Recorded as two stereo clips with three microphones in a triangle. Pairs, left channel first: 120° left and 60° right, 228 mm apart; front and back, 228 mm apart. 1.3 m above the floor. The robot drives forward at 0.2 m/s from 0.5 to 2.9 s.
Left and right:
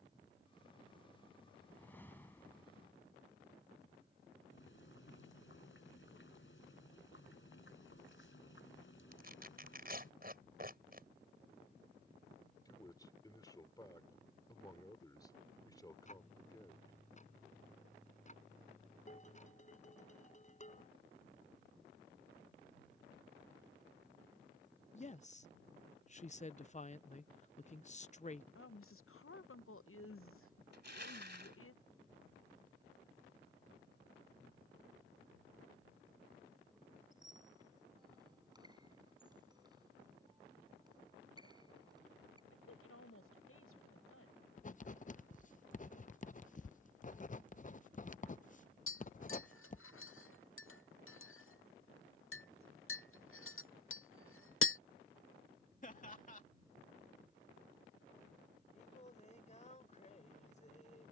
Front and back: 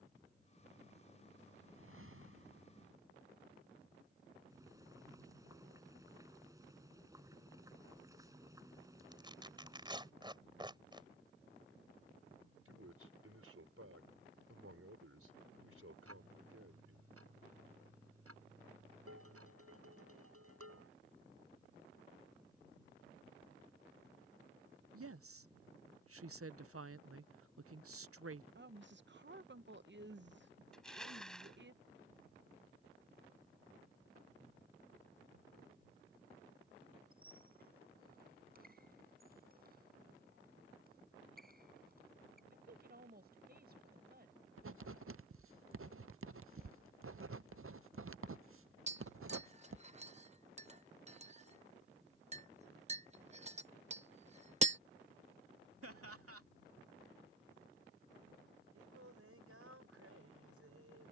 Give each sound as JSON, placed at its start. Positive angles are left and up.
{"t": 1.6, "sound": "a whoosh", "azimuth_deg": -160}
{"t": 4.5, "sound": "boiling", "azimuth_deg": 105}
{"t": 9.1, "sound": "tearing paper", "azimuth_deg": -110}
{"t": 12.7, "sound": "a man speaking", "azimuth_deg": -165}
{"t": 16.1, "sound": "ticking", "azimuth_deg": 180}
{"t": 19.1, "sound": "dishes clattering", "azimuth_deg": 175}
{"t": 24.9, "sound": "a woman speaking", "azimuth_deg": 180}
{"t": 28.6, "sound": "a woman speaking", "azimuth_deg": 140}
{"t": 30.7, "sound": "crushing", "azimuth_deg": -85}
{"t": 37.1, "sound": "a squeak", "azimuth_deg": -135}
{"t": 42.5, "sound": "a woman speaking", "azimuth_deg": 135}
{"t": 44.6, "sound": "writing", "azimuth_deg": 175}
{"t": 48.9, "sound": "tapping", "azimuth_deg": 120}
{"t": 55.8, "sound": "laughter", "azimuth_deg": 175}
{"t": 58.7, "sound": "singing", "azimuth_deg": 180}